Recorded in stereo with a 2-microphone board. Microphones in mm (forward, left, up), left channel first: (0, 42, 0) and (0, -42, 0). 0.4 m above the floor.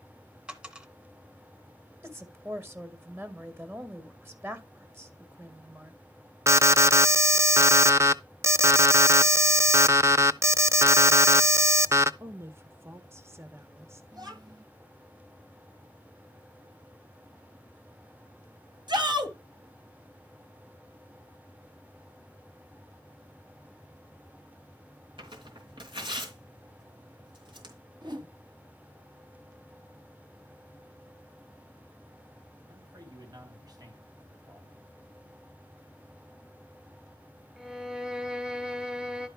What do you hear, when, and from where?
0.5 s a dropped coin: 15° right (ahead or behind), 1.3 m
2.0 s a woman speaking: 25° right (ahead or behind), 2 m
6.5 s an alarm: 35° right (ahead or behind), 0.5 m
12.2 s a woman speaking: 30° right (ahead or behind), 0.8 m
14.1 s a child speaking: 55° right (ahead or behind), 1.4 m
18.9 s a shout: 60° right (ahead or behind), 3 m
25.2 s tearing paper: 75° right (ahead or behind), 3 m
28.0 s a whoosh: 65° right (ahead or behind), 1.7 m
32.7 s a man speaking: 50° right (ahead or behind), 3 m
37.6 s a violin: 10° right (ahead or behind), 1.1 m